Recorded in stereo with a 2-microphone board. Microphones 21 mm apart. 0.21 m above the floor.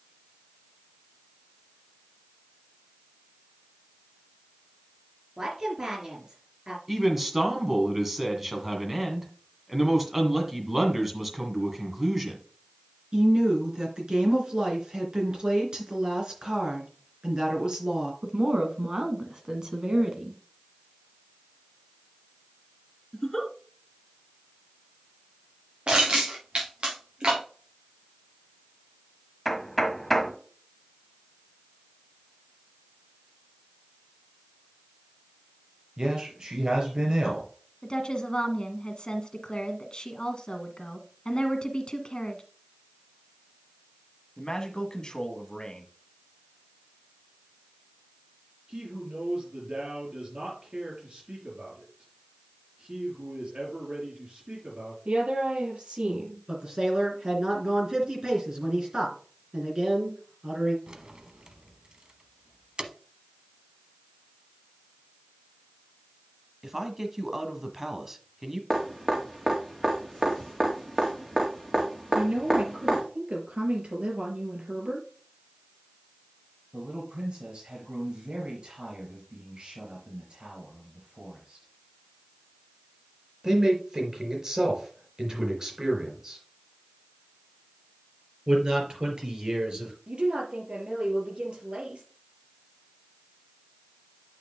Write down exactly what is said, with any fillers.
Even Stamboul, it is said, shall have an end, and the most unlucky blunders must come to a conclusion. He knew that the game of life had been played to the last card, and that it was law. With more of mildness than severity. Yes, she has been ill. The Duchess of Amiens had since declared that she also would go, and there were to be two carriages. The magical control of rain. He who knows the Tao does not care to speak about it. He who is ever ready to speak about it. The other I have seen. But the sailor had not gone fifty paces when he stopped, and again, uttering... If I get you out of the palace, can you... You know, I couldn't think of coming to live on you and Herbert. The little princess had grown very tired of being shut up in the tower of the forest. They make thinking itself into an experience. Would not twenty years of... You do not think that Millie will begin to lace?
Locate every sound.
5.4 s a woman speaking: 30° right (ahead or behind), 3.5 m
6.9 s a man speaking: 15° right (ahead or behind), 2 m
13.1 s a woman speaking: 45° right (ahead or behind), 3 m
18.2 s a woman speaking: 40° right (ahead or behind), 1.5 m
23.1 s a giggle: 20° left (ahead or behind), 2 m
25.9 s crushing: 65° right (ahead or behind), 4.5 m
29.4 s knocking: 5° left (ahead or behind), 1.3 m
36.0 s a man speaking: 45° right (ahead or behind), 3.5 m
37.8 s a woman speaking: 50° left (ahead or behind), 1.5 m
44.4 s a man speaking: 40° left (ahead or behind), 1.5 m
48.7 s a man speaking: 65° right (ahead or behind), 4.5 m
55.0 s a woman speaking: 75° right (ahead or behind), 5.5 m
56.5 s a man speaking: 45° right (ahead or behind), 3 m
60.9 s keys jangling: 45° right (ahead or behind), 0.9 m
66.6 s a woman speaking: 15° right (ahead or behind), 1.2 m
68.7 s dripping: 20° right (ahead or behind), 3 m
72.1 s a woman speaking: 75° right (ahead or behind), 5 m
76.7 s a man speaking: 60° right (ahead or behind), 4 m
83.4 s a man speaking: 30° right (ahead or behind), 4 m
88.5 s a man speaking: 45° right (ahead or behind), 3.5 m
90.1 s a woman speaking: 65° right (ahead or behind), 4 m